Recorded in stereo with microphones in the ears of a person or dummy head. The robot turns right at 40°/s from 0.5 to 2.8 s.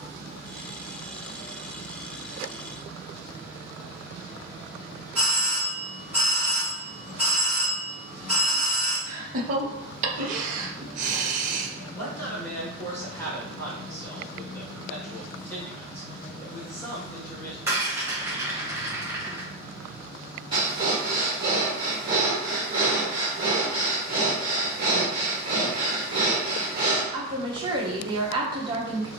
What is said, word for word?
No. Let not a man force a habit upon himself with the perpetual continuance, but with some intermission. After maturity, they are apt to darken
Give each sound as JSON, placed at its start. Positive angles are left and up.
{"t": 5.2, "sound": "a doorbell", "side_deg": -10, "distance_m": 1.7}
{"t": 9.1, "sound": "laughter", "side_deg": -45, "distance_m": 0.8}
{"t": 11.9, "sound": "a man speaking", "side_deg": 10, "distance_m": 1.2}
{"t": 17.7, "sound": "a rattle", "side_deg": -15, "distance_m": 1.0}
{"t": 20.5, "sound": "breathing", "side_deg": -30, "distance_m": 1.2}
{"t": 27.1, "sound": "a woman speaking", "side_deg": -30, "distance_m": 0.9}